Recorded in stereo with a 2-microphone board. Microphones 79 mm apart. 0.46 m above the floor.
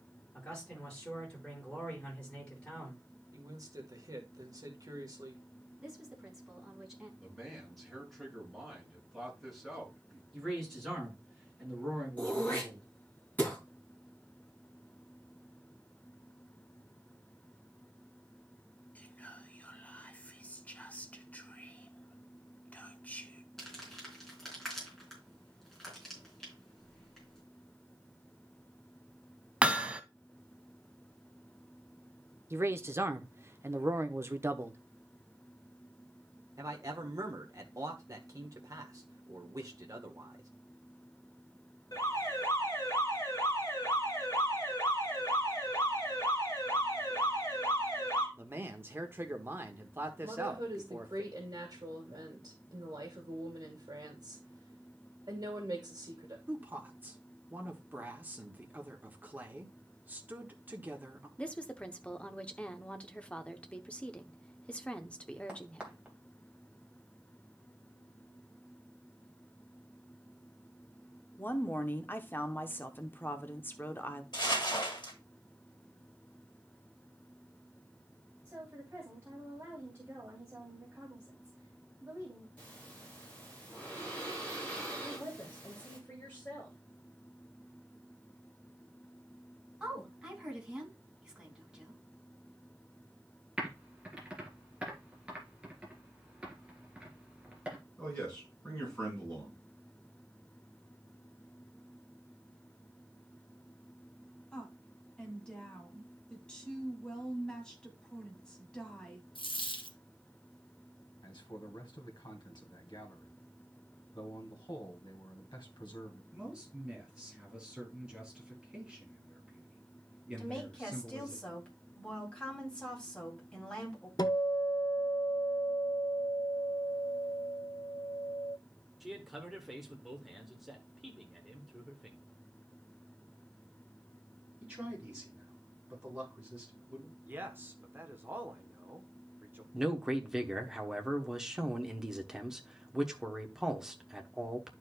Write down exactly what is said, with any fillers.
Augustine was sure to bring glory on his native town. He winced at the hit, then said curiously, "This was the principle on which An-" The man's hair-trigger mind had thought this out. He raised his arm, and the roaring was muffled. You know your life is just a dream, don't you? He raised his arm, and the roaring was redoubled. Have I ever murmured at aught that came to pass, or wished it otherwise? The man's hair-trigger mind had thought this out. Motherhood is the great and natural event in the life of a woman in France, and no one makes a secret of it. Two pots, one of brass and the other of clay, stood together. This was the principle on which Anne wanted her father to be proceeding, his friends to be urging him. One morning, I found myself in Providence, Rhode Island. So for the present, I will allow him to go on his own recognizance. Believe me. Come with us and see for yourself. Oh, I've heard of him, exclaimed Ojo. Oh yes, bring your friend along. Up and down, the two well-matched opponents died. As for the rest of the contents of that gallery, though on the whole they were the best preserved. Most myths have a certain justification in their beauty. In to make Castile soap, boil common soft soap in lamp oil. She had covered her face with both hands and sat peeping at him through her fingers. He tried easy now, but the luck resisted, wouldn't it? Yes, but that is all I know. Rachel. No great vigor, however, was shown in these attempts, which were repulsed at all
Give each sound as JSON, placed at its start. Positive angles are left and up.
{"t": 0.3, "sound": "a man speaking", "side_deg": 10, "distance_m": 7.5}
{"t": 3.3, "sound": "a man speaking", "side_deg": -45, "distance_m": 1.9}
{"t": 5.8, "sound": "a woman speaking", "side_deg": -5, "distance_m": 4.5}
{"t": 7.2, "sound": "a man speaking", "side_deg": 0, "distance_m": 4.5}
{"t": 10.3, "sound": "a man speaking", "side_deg": 5, "distance_m": 6.0}
{"t": 12.2, "sound": "throat clearing", "side_deg": 20, "distance_m": 4.0}
{"t": 18.9, "sound": "whispering", "side_deg": 20, "distance_m": 1.2}
{"t": 23.6, "sound": "crumpling", "side_deg": 5, "distance_m": 4.0}
{"t": 29.6, "sound": "hammering", "side_deg": -15, "distance_m": 0.7}
{"t": 32.5, "sound": "a man speaking", "side_deg": -30, "distance_m": 0.8}
{"t": 36.6, "sound": "a man speaking", "side_deg": -45, "distance_m": 1.3}
{"t": 41.9, "sound": "an alarm", "side_deg": 45, "distance_m": 3.0}
{"t": 48.4, "sound": "a man speaking", "side_deg": -25, "distance_m": 1.0}
{"t": 50.2, "sound": "a woman speaking", "side_deg": -45, "distance_m": 2.5}
{"t": 56.5, "sound": "a woman speaking", "side_deg": -20, "distance_m": 1.3}
{"t": 61.4, "sound": "a woman speaking", "side_deg": 15, "distance_m": 0.9}
{"t": 65.5, "sound": "a crack", "side_deg": -15, "distance_m": 2.5}
{"t": 71.4, "sound": "a woman speaking", "side_deg": 25, "distance_m": 0.9}
{"t": 74.3, "sound": "crumpling", "side_deg": 60, "distance_m": 2.0}
{"t": 78.5, "sound": "a woman speaking", "side_deg": -25, "distance_m": 3.0}
{"t": 82.6, "sound": "breathing", "side_deg": 15, "distance_m": 6.0}
{"t": 85.0, "sound": "a woman speaking", "side_deg": 20, "distance_m": 2.5}
{"t": 89.8, "sound": "a woman speaking", "side_deg": -10, "distance_m": 4.0}
{"t": 93.6, "sound": "typing on a keyboard", "side_deg": -15, "distance_m": 2.5}
{"t": 98.0, "sound": "a man speaking", "side_deg": 10, "distance_m": 4.5}
{"t": 104.5, "sound": "a woman speaking", "side_deg": 10, "distance_m": 2.5}
{"t": 109.3, "sound": "a dropped coin", "side_deg": 85, "distance_m": 1.4}
{"t": 111.2, "sound": "a man speaking", "side_deg": 60, "distance_m": 2.5}
{"t": 116.3, "sound": "a man speaking", "side_deg": -10, "distance_m": 7.0}
{"t": 120.4, "sound": "a woman speaking", "side_deg": 10, "distance_m": 3.5}
{"t": 124.2, "sound": "a guitar", "side_deg": 50, "distance_m": 0.6}
{"t": 129.0, "sound": "a man speaking", "side_deg": -5, "distance_m": 1.5}
{"t": 134.6, "sound": "a man speaking", "side_deg": -10, "distance_m": 4.0}
{"t": 137.3, "sound": "a man speaking", "side_deg": -25, "distance_m": 1.5}
{"t": 139.7, "sound": "a man speaking", "side_deg": -5, "distance_m": 1.1}